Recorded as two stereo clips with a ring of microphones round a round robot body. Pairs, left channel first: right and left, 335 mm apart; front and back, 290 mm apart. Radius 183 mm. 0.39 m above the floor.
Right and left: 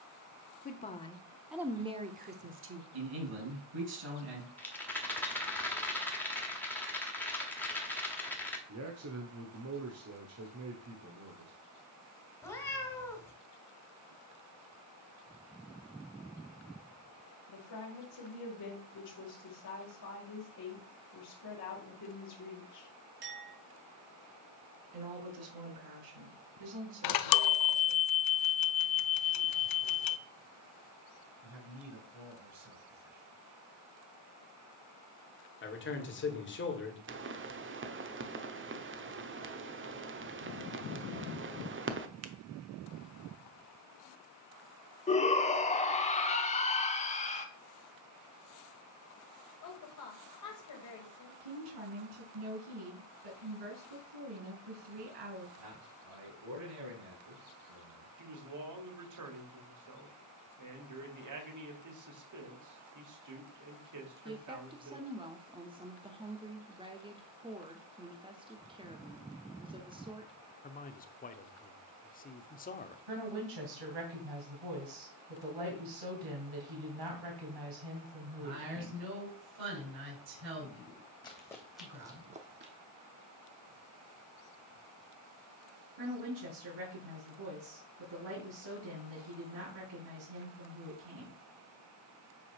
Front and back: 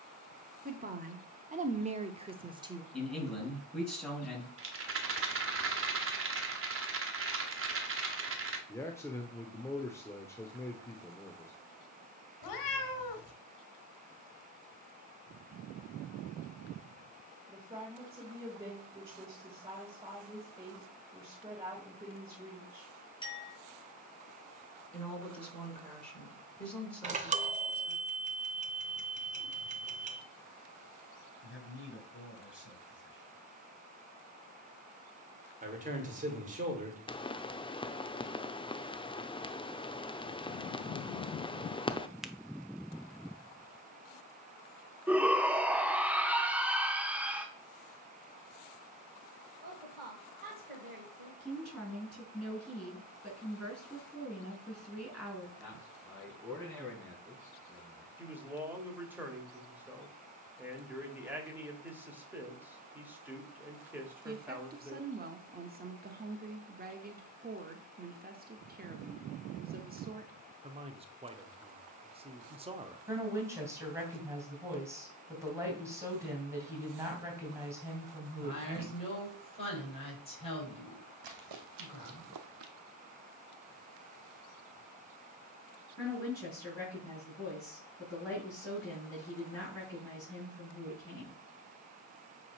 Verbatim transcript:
Goodbye, and a Merry Christmas to you. In England, Wheatstone and The accident with the motor sledge has made people nervous. The fragments of the event which was to satisfy his fate were spread out within his reach. In all but this one passion, his own self. I have need of all our self. I returned to Sydney's shoulder. King Charming took no heed, but conversed with Florina for three hours. By ordinary methods, he was long of returning to himself, and during the agony of his suspense, he stooped and kissed her fountain. The effect of sudden wealth on some of the hungry, ragged horde who infested Caribou was of the sort. Her mind is quite uncommon. It seems in sorrow. Colonel Winchester recognized the voice, but the light was so dim that he did not recognize him from who it came. There's no funning, I tell you. Colonel Winchester recognized the voice, but the light was so dim that he did not recognize him from who it came.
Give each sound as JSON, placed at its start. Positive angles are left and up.
{"t": 0.7, "sound": "a woman speaking", "azimuth_deg": -140, "distance_m": 1.1}
{"t": 2.9, "sound": "a man speaking", "azimuth_deg": 85, "distance_m": 6.5}
{"t": 4.6, "sound": "a rattle", "azimuth_deg": -170, "distance_m": 1.5}
{"t": 8.7, "sound": "a man speaking", "azimuth_deg": 80, "distance_m": 1.1}
{"t": 12.4, "sound": "a cat meowing", "azimuth_deg": -5, "distance_m": 1.4}
{"t": 17.5, "sound": "a woman speaking", "azimuth_deg": -105, "distance_m": 2.0}
{"t": 23.2, "sound": "a clink", "azimuth_deg": 75, "distance_m": 4.0}
{"t": 24.9, "sound": "a woman speaking", "azimuth_deg": 85, "distance_m": 3.5}
{"t": 27.0, "sound": "a chime", "azimuth_deg": -115, "distance_m": 0.6}
{"t": 31.4, "sound": "a man speaking", "azimuth_deg": 50, "distance_m": 4.0}
{"t": 35.6, "sound": "a man speaking", "azimuth_deg": -130, "distance_m": 1.8}
{"t": 37.1, "sound": "a pop", "azimuth_deg": 65, "distance_m": 0.8}
{"t": 42.2, "sound": "a finger snap", "azimuth_deg": 90, "distance_m": 0.8}
{"t": 45.1, "sound": "a shout", "azimuth_deg": -105, "distance_m": 1.2}
{"t": 49.6, "sound": "a woman speaking", "azimuth_deg": -120, "distance_m": 1.8}
{"t": 51.4, "sound": "a woman speaking", "azimuth_deg": 90, "distance_m": 4.5}
{"t": 55.6, "sound": "a man speaking", "azimuth_deg": 90, "distance_m": 4.5}
{"t": 58.2, "sound": "a man speaking", "azimuth_deg": 95, "distance_m": 2.0}
{"t": 64.2, "sound": "a woman speaking", "azimuth_deg": 155, "distance_m": 1.2}
{"t": 70.6, "sound": "a man speaking", "azimuth_deg": -130, "distance_m": 0.8}
{"t": 73.1, "sound": "a woman speaking", "azimuth_deg": 100, "distance_m": 3.0}
{"t": 78.4, "sound": "a woman speaking", "azimuth_deg": 70, "distance_m": 6.0}
{"t": 81.2, "sound": "running footsteps", "azimuth_deg": -165, "distance_m": 1.6}
{"t": 86.0, "sound": "a woman speaking", "azimuth_deg": 80, "distance_m": 5.5}